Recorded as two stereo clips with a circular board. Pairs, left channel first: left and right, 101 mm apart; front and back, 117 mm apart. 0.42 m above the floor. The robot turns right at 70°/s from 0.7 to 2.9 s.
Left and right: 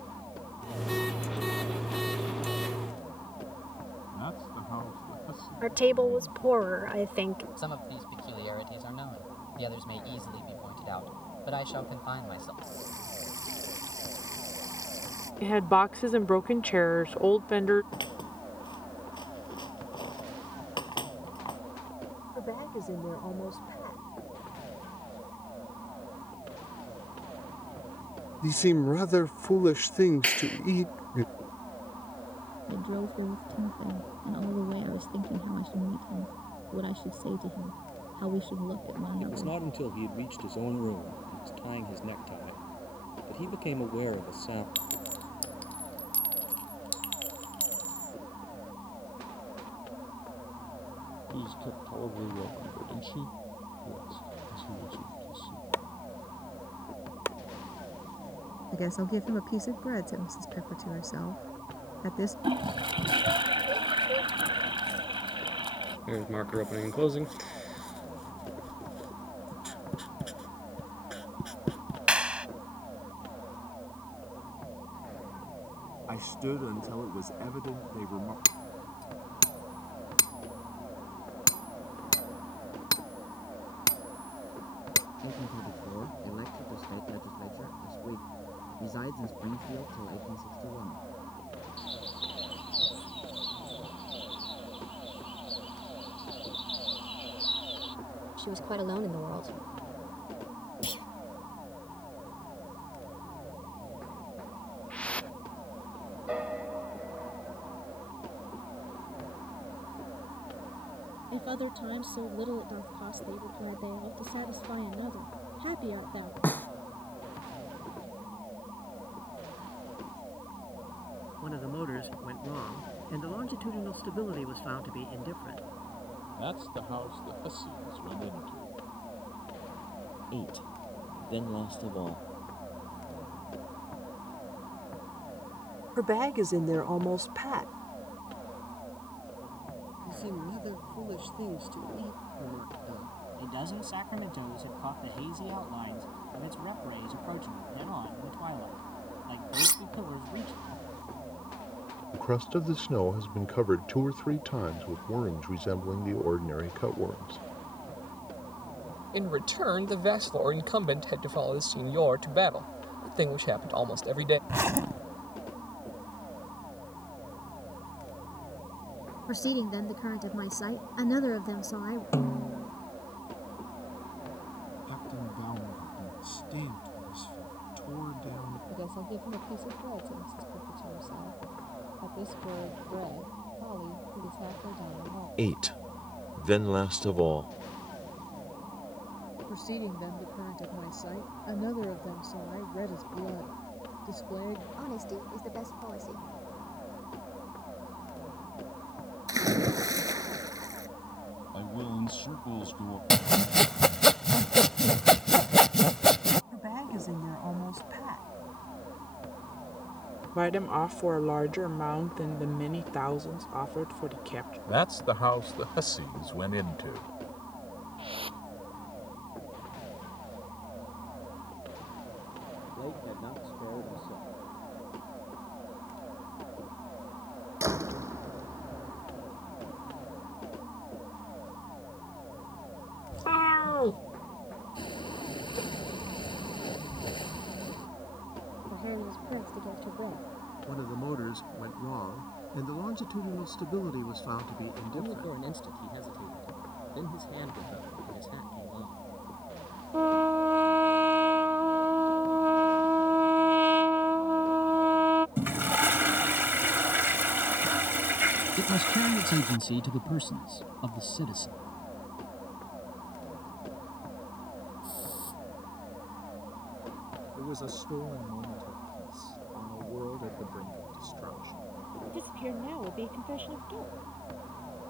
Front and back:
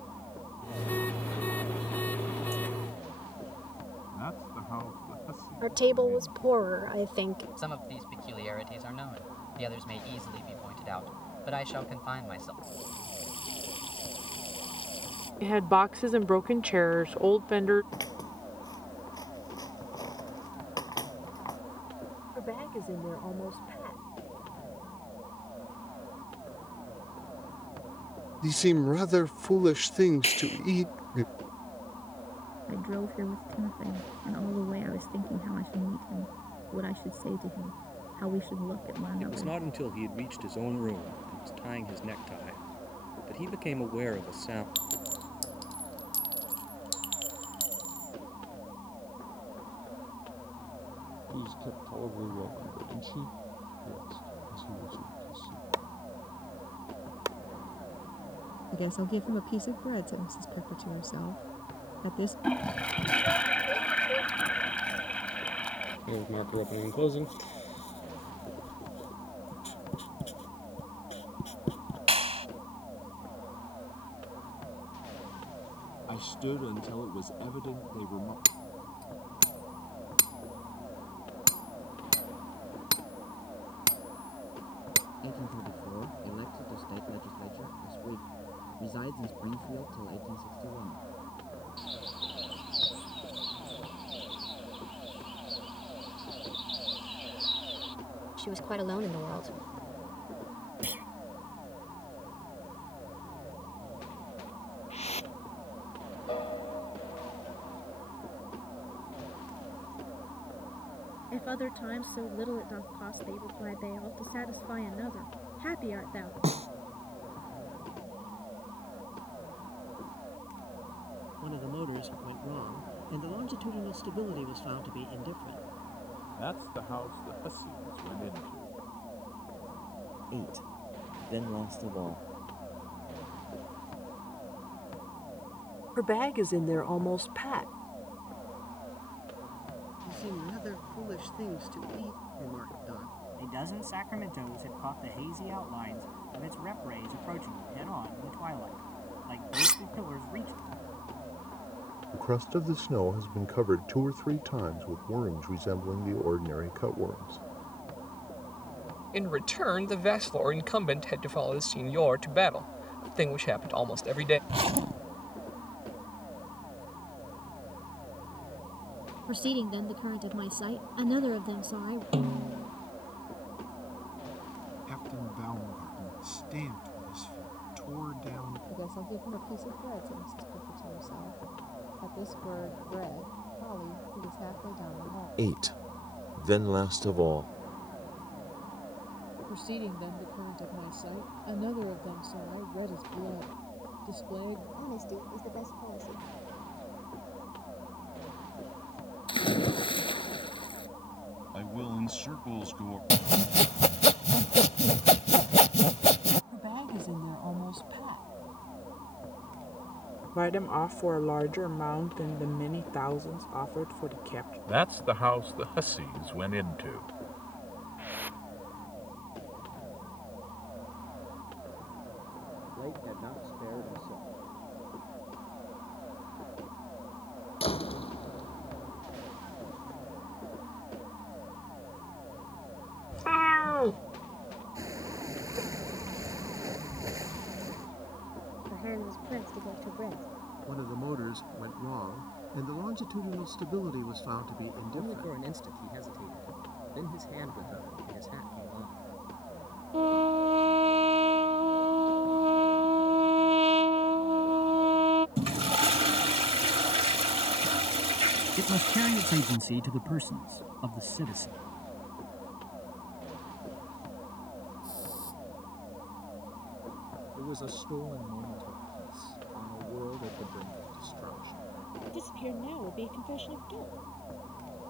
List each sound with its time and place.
4.1 s a man speaking: 65° left
5.6 s a woman speaking: 155° right
7.6 s a man speaking: 80° left
12.6 s a running tap: 35° right
15.4 s a woman speaking: 125° left
17.9 s scissors: 55° left
22.4 s a woman speaking: 65° left
28.4 s a man speaking: 95° left
30.2 s a clap: 15° left
32.7 s a woman speaking: 110° right
39.2 s a man speaking: 90° left
44.8 s a clink: 20° left
51.3 s a man speaking: 125° left
55.7 s chopping: 140° left
58.7 s a woman speaking: 35° left
62.4 s a toilet flushing: 80° right
66.1 s writing: 5° right
72.1 s a clap: 165° right
76.1 s a man speaking: 30° right
78.5 s hammering: 135° left
85.2 s a man speaking: 45° left
91.8 s a bird: 90° left
98.4 s a woman speaking: 90° right
100.8 s a clunk: 110° left
104.9 s a whoosh: 15° left
106.3 s a piano: 15° right
111.3 s a woman speaking: 75° right
116.4 s a snare drum: 160° left
121.4 s a man speaking: 160° left
126.3 s a man speaking: 70° right
130.3 s a man speaking: 115° left
136.0 s a woman speaking: 65° right
140.0 s a man speaking: 100° right
143.4 s a man speaking: 115° right
149.5 s cutlery clinking: 100° right
152.1 s a man speaking: 155° left
159.1 s a man speaking: 85° right
164.5 s a zipper: 150° right
169.3 s a woman speaking: 140° left
172.1 s a snare drum: 150° left
174.9 s a man speaking: 95° left
178.7 s a woman speaking: 60° right
185.4 s a man speaking: 165° right
189.5 s a woman speaking: 140° left
194.8 s a woman speaking: straight ahead
199.3 s a splash: 40° right
201.5 s a man speaking: 95° left
203.1 s sawing: 5° left
206.5 s a woman speaking: 145° right
210.3 s a woman speaking: 10° right
214.7 s a man speaking: 110° left
218.0 s a whoosh: 105° right
222.8 s a man speaking: 125° left
227.6 s a door slam: 30° right
233.1 s a cat meowing: 80° left
234.8 s breathing: 120° left
238.7 s a woman speaking: 120° right
240.7 s a man speaking: 130° left
244.9 s a man speaking: 125° left
249.9 s a trumpet: 160° right
255.4 s a toilet flushing: 155° right
258.6 s a man speaking: 110° left
264.8 s a hiss: 55° left
267.4 s a man speaking: 135° right
272.1 s a woman speaking: 20° right